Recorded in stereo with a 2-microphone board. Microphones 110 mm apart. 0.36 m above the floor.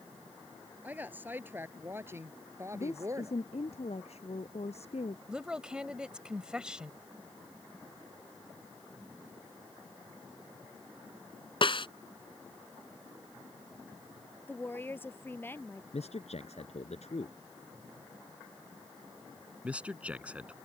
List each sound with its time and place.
0.8 s a woman speaking: 15° right (ahead or behind); by 3.4 s 30° right (ahead or behind)
2.7 s a woman speaking: 70° left (ahead or behind)
5.3 s a woman speaking: 10° right (ahead or behind)
11.6 s a snare drum: 50° left (ahead or behind)
14.5 s a woman speaking: 20° left (ahead or behind)
15.9 s a man speaking: 75° left (ahead or behind)
19.6 s a man speaking: 10° right (ahead or behind)